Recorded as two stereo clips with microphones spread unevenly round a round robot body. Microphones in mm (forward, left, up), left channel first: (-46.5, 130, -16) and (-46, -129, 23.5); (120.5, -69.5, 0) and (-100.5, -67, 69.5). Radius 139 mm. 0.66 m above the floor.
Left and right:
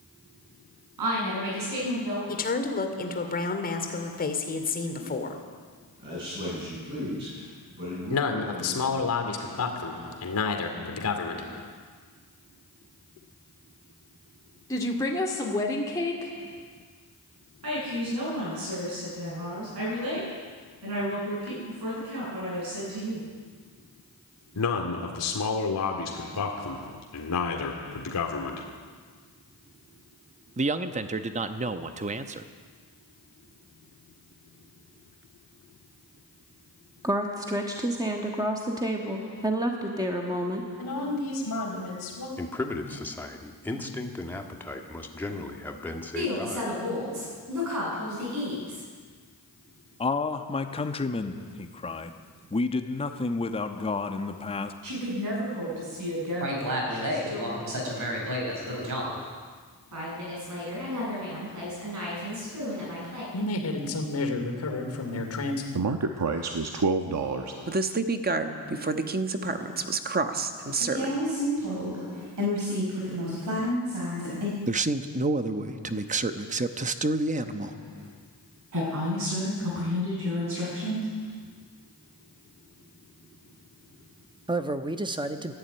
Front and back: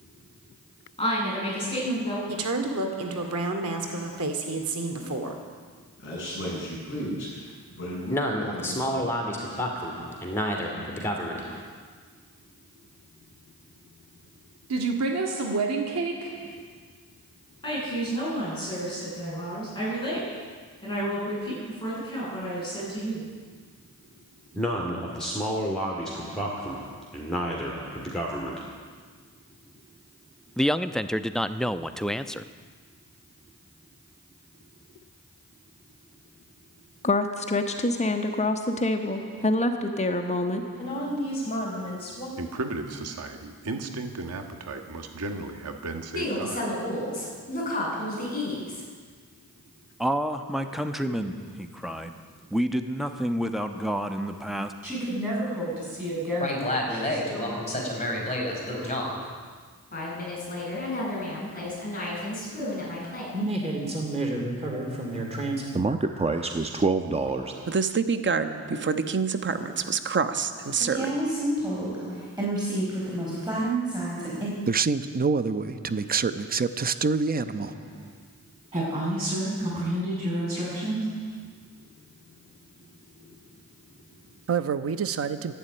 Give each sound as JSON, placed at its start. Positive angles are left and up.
{"t": 1.0, "sound": "a woman speaking", "azimuth_deg": -65, "distance_m": 9.0}
{"t": 2.3, "sound": "a woman speaking", "azimuth_deg": 140, "distance_m": 2.0}
{"t": 6.0, "sound": "a man speaking", "azimuth_deg": -35, "distance_m": 7.0}
{"t": 8.1, "sound": "a man speaking", "azimuth_deg": 70, "distance_m": 2.5}
{"t": 14.7, "sound": "a woman speaking", "azimuth_deg": 165, "distance_m": 1.8}
{"t": 17.6, "sound": "a woman speaking", "azimuth_deg": -70, "distance_m": 9.5}
{"t": 24.6, "sound": "a man speaking", "azimuth_deg": 80, "distance_m": 1.7}
{"t": 30.6, "sound": "a man speaking", "azimuth_deg": -40, "distance_m": 0.5}
{"t": 37.0, "sound": "a woman speaking", "azimuth_deg": -10, "distance_m": 1.1}
{"t": 40.8, "sound": "a woman speaking", "azimuth_deg": 65, "distance_m": 3.5}
{"t": 42.4, "sound": "a man speaking", "azimuth_deg": 165, "distance_m": 1.6}
{"t": 46.1, "sound": "a woman speaking", "azimuth_deg": -50, "distance_m": 7.0}
{"t": 50.0, "sound": "a man speaking", "azimuth_deg": 60, "distance_m": 0.8}
{"t": 54.8, "sound": "a woman speaking", "azimuth_deg": -95, "distance_m": 6.0}
{"t": 56.4, "sound": "a man speaking", "azimuth_deg": -55, "distance_m": 5.0}
{"t": 59.9, "sound": "a woman speaking", "azimuth_deg": -50, "distance_m": 8.0}
{"t": 63.3, "sound": "a man speaking", "azimuth_deg": 105, "distance_m": 2.5}
{"t": 65.8, "sound": "a man speaking", "azimuth_deg": -110, "distance_m": 0.8}
{"t": 67.7, "sound": "a woman speaking", "azimuth_deg": -140, "distance_m": 1.0}
{"t": 70.8, "sound": "a woman speaking", "azimuth_deg": -105, "distance_m": 4.5}
{"t": 74.7, "sound": "a man speaking", "azimuth_deg": -140, "distance_m": 0.7}
{"t": 78.7, "sound": "a woman speaking", "azimuth_deg": -115, "distance_m": 6.5}
{"t": 84.5, "sound": "a man speaking", "azimuth_deg": -165, "distance_m": 0.7}